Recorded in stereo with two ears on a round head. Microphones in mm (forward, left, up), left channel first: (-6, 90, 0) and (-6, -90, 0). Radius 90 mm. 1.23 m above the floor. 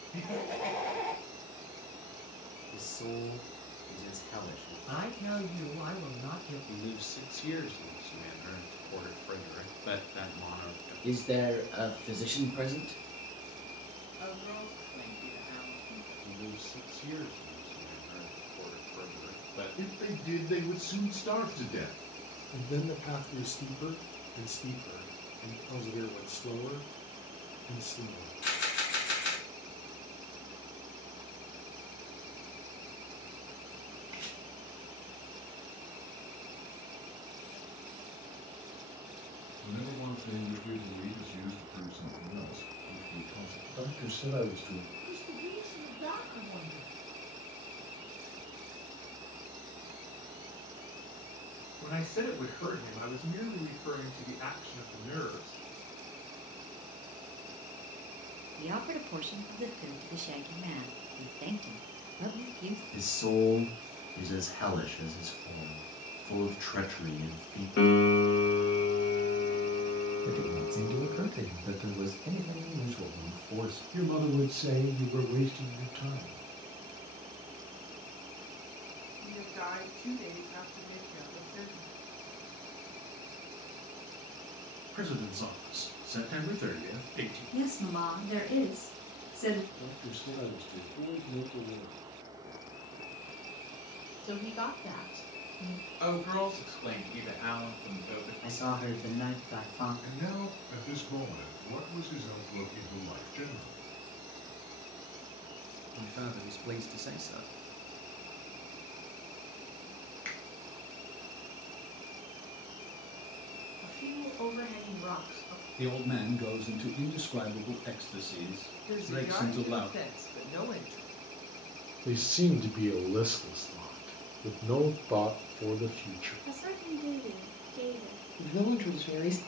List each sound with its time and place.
0.1 s laughter: 10° left (ahead or behind), 0.8 m
2.7 s a man speaking: 40° left (ahead or behind), 0.6 m
4.9 s a man speaking: 75° left (ahead or behind), 2.5 m
6.7 s a man speaking: 60° left (ahead or behind), 0.7 m
11.0 s a man speaking: 5° right (ahead or behind), 0.8 m
14.2 s a woman speaking: 45° left (ahead or behind), 2 m
16.2 s a man speaking: 70° left (ahead or behind), 2.5 m
19.8 s a man speaking: 40° left (ahead or behind), 1.0 m
22.5 s a man speaking: 30° left (ahead or behind), 0.6 m
28.4 s a camera shutter: 60° left (ahead or behind), 1.5 m
34.1 s chopping: 20° right (ahead or behind), 1.7 m
39.6 s a man speaking: 70° left (ahead or behind), 2.5 m
43.7 s a man speaking: 25° right (ahead or behind), 1.5 m
45.0 s a woman speaking: 55° right (ahead or behind), 0.8 m
51.8 s a man speaking: 65° left (ahead or behind), 1.5 m
58.6 s a woman speaking: 40° right (ahead or behind), 0.5 m
62.9 s a man speaking: 65° left (ahead or behind), 1.1 m
67.8 s a piano: 60° left (ahead or behind), 0.9 m
70.2 s a man speaking: 20° right (ahead or behind), 0.7 m
73.9 s a man speaking: 80° right, 1.2 m
79.2 s a woman speaking: 5° right (ahead or behind), 1.3 m
84.9 s a man speaking: 55° right (ahead or behind), 0.9 m
87.5 s a woman speaking: 75° left (ahead or behind), 2 m
89.7 s a man speaking: 55° left (ahead or behind), 0.8 m
94.2 s a woman speaking: 25° left (ahead or behind), 0.9 m
96.0 s a woman speaking: 45° left (ahead or behind), 1.9 m
98.4 s a man speaking: 40° left (ahead or behind), 1.4 m
100.0 s a man speaking: 75° left (ahead or behind), 1.8 m
106.0 s a man speaking: 55° right (ahead or behind), 0.5 m
110.2 s a finger snap: 10° left (ahead or behind), 0.8 m
113.8 s a woman speaking: 50° left (ahead or behind), 1.9 m
115.8 s a man speaking: 5° left (ahead or behind), 1.1 m
118.9 s a woman speaking: 75° left (ahead or behind), 0.6 m
122.0 s a man speaking: 5° right (ahead or behind), 0.6 m
126.5 s a woman speaking: 50° right (ahead or behind), 0.5 m
128.4 s a woman speaking: 45° left (ahead or behind), 0.7 m